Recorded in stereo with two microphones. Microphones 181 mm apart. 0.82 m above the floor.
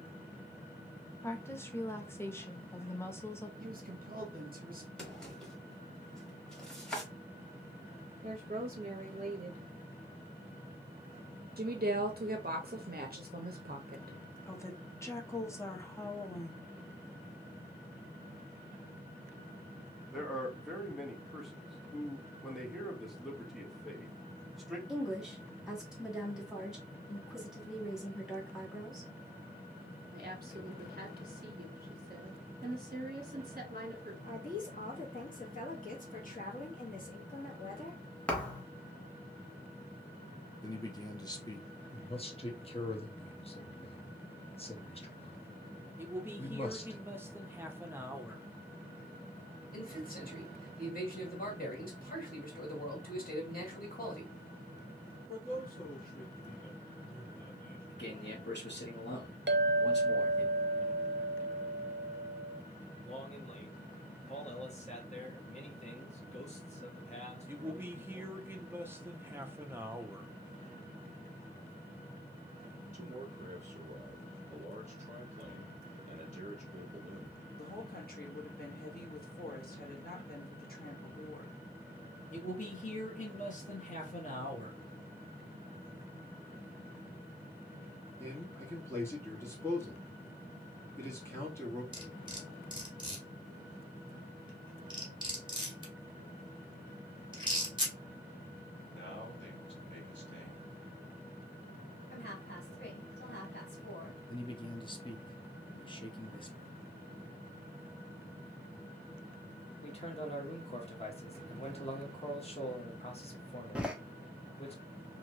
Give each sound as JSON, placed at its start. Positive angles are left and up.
{"t": 1.2, "sound": "a woman speaking", "side_deg": 15, "distance_m": 0.7}
{"t": 3.6, "sound": "a man speaking", "side_deg": -50, "distance_m": 0.8}
{"t": 5.0, "sound": "a drawer", "side_deg": 5, "distance_m": 1.2}
{"t": 8.2, "sound": "a woman speaking", "side_deg": -40, "distance_m": 0.5}
{"t": 11.6, "sound": "a woman speaking", "side_deg": -55, "distance_m": 0.5}
{"t": 14.5, "sound": "a woman speaking", "side_deg": 15, "distance_m": 0.7}
{"t": 20.1, "sound": "a man speaking", "side_deg": 0, "distance_m": 1.1}
{"t": 24.9, "sound": "a woman speaking", "side_deg": -5, "distance_m": 1.7}
{"t": 30.1, "sound": "a woman speaking", "side_deg": -50, "distance_m": 1.3}
{"t": 34.2, "sound": "a woman speaking", "side_deg": 50, "distance_m": 1.4}
{"t": 38.3, "sound": "a thud", "side_deg": 5, "distance_m": 0.9}
{"t": 40.6, "sound": "a man speaking", "side_deg": 20, "distance_m": 0.7}
{"t": 41.9, "sound": "a man speaking", "side_deg": 35, "distance_m": 0.8}
{"t": 46.0, "sound": "a man speaking", "side_deg": -10, "distance_m": 0.6}
{"t": 49.7, "sound": "a man speaking", "side_deg": 50, "distance_m": 1.6}
{"t": 55.3, "sound": "a man speaking", "side_deg": 50, "distance_m": 1.4}
{"t": 57.9, "sound": "a man speaking", "side_deg": 75, "distance_m": 1.8}
{"t": 59.5, "sound": "a clink", "side_deg": -75, "distance_m": 0.6}
{"t": 63.0, "sound": "a man speaking", "side_deg": 40, "distance_m": 1.2}
{"t": 67.5, "sound": "a man speaking", "side_deg": -10, "distance_m": 0.6}
{"t": 72.9, "sound": "a man speaking", "side_deg": -45, "distance_m": 1.4}
{"t": 77.6, "sound": "a woman speaking", "side_deg": 55, "distance_m": 1.1}
{"t": 82.3, "sound": "a man speaking", "side_deg": 45, "distance_m": 1.3}
{"t": 88.2, "sound": "a man speaking", "side_deg": 15, "distance_m": 1.5}
{"t": 91.9, "sound": "cutlery clinking", "side_deg": -25, "distance_m": 1.2}
{"t": 98.8, "sound": "a man speaking", "side_deg": 80, "distance_m": 2.0}
{"t": 102.1, "sound": "a woman speaking", "side_deg": 65, "distance_m": 2.0}
{"t": 104.3, "sound": "a man speaking", "side_deg": 25, "distance_m": 0.6}
{"t": 109.8, "sound": "a man speaking", "side_deg": 35, "distance_m": 1.0}
{"t": 113.8, "sound": "a door slam", "side_deg": -5, "distance_m": 0.6}